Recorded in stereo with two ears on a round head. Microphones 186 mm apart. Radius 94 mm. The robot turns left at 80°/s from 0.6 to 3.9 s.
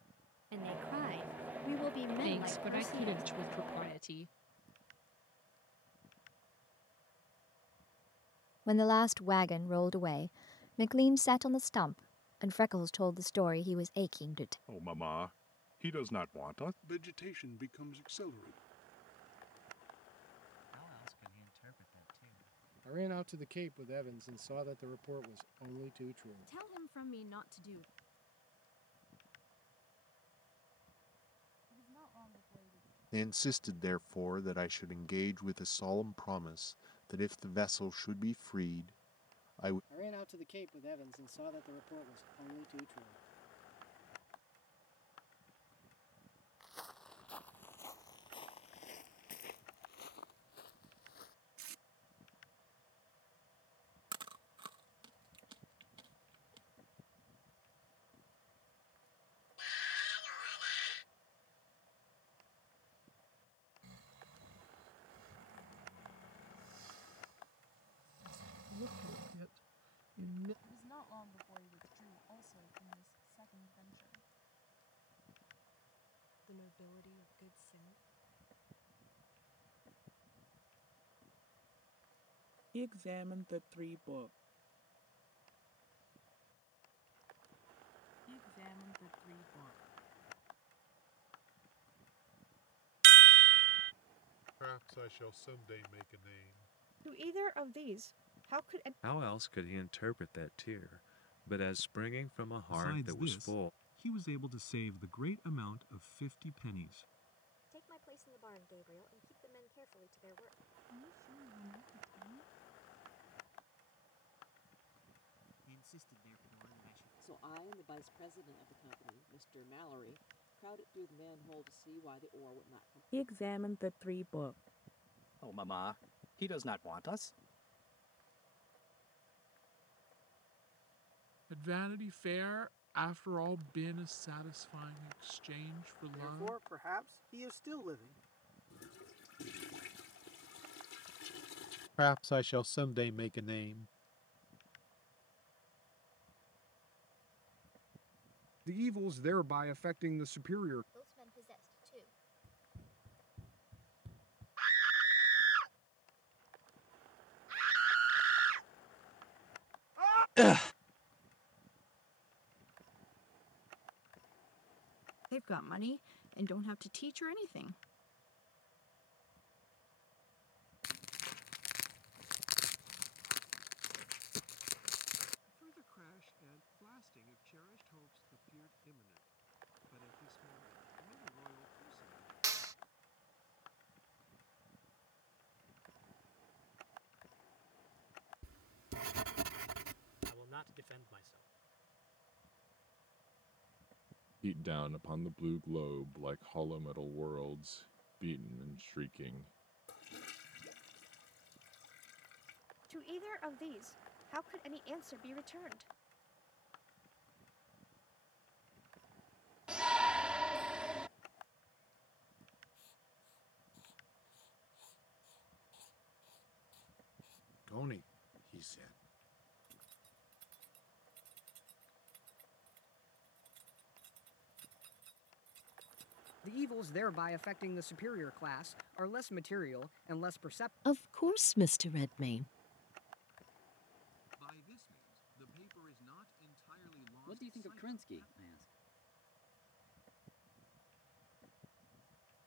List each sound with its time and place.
0.5 s a woman speaking: 105° right; by 3.2 s 45° left
2.2 s a woman speaking: 90° right; by 4.3 s 135° left
8.7 s a woman speaking: 15° left (ahead or behind)
14.7 s a man speaking: 10° left (ahead or behind)
16.8 s a man speaking: 50° left (ahead or behind)
20.7 s a man speaking: 85° left
22.9 s a man speaking: 45° right (ahead or behind)
26.5 s a woman speaking: 80° left
31.7 s a woman speaking: 10° right (ahead or behind)
33.1 s a man speaking: 20° left (ahead or behind)
39.9 s a man speaking: 35° left (ahead or behind)
46.6 s footsteps: centre (ahead or behind); by 51.4 s 45° left (ahead or behind)
51.6 s tape being pulled: 80° right
54.1 s chewing: 25° right (ahead or behind)
59.6 s a shout: 65° left (ahead or behind)
63.8 s snoring: 60° right (ahead or behind)
68.7 s a woman speaking: 85° right
70.6 s a woman speaking: 15° left (ahead or behind)
76.5 s a woman speaking: 80° left
82.7 s a woman speaking: 30° right (ahead or behind)
88.3 s a woman speaking: 10° left (ahead or behind)
93.0 s a chime: 55° right (ahead or behind)
94.6 s a man speaking: 65° left (ahead or behind)
97.0 s a woman speaking: 30° right (ahead or behind)
99.0 s a man speaking: 55° left (ahead or behind)
102.7 s a man speaking: 75° left (ahead or behind)
107.7 s a woman speaking: 15° left (ahead or behind)
110.9 s a woman speaking: 15° right (ahead or behind)
115.7 s a man speaking: 75° left (ahead or behind)
117.2 s a woman speaking: 30° left (ahead or behind)
123.1 s a woman speaking: 10° left (ahead or behind)
125.4 s a man speaking: 20° left (ahead or behind)
131.5 s a woman speaking: 80° right
136.1 s a man speaking: 15° right (ahead or behind)
138.7 s a toilet flushing: 65° left (ahead or behind)
142.0 s a man speaking: 20° left (ahead or behind)
148.7 s a man speaking: 50° right (ahead or behind)
150.9 s a woman speaking: centre (ahead or behind)
152.4 s running footsteps: 40° right (ahead or behind); by 154.5 s 30° right (ahead or behind)
154.6 s a scream: 70° right (ahead or behind)
160.4 s a gasp: 5° left (ahead or behind)
165.3 s a woman speaking: 85° left
170.8 s tearing paper: 45° left (ahead or behind)
175.5 s a man speaking: centre (ahead or behind)
182.4 s a clap: 15° right (ahead or behind)
188.4 s writing: 75° right (ahead or behind)
190.3 s a man speaking: 70° right (ahead or behind)
194.4 s a man speaking: 25° right (ahead or behind)
199.9 s a toilet flushing: 55° left (ahead or behind)
202.9 s a woman speaking: centre (ahead or behind)
209.7 s a shout: 5° right (ahead or behind)
212.8 s writing: 80° left
217.7 s a man speaking: 60° left (ahead or behind)
219.6 s keys jangling: 85° right
226.4 s a man speaking: 55° left (ahead or behind)
230.8 s a woman speaking: 30° left (ahead or behind)
234.4 s a man speaking: 85° left
237.3 s a man speaking: 50° left (ahead or behind)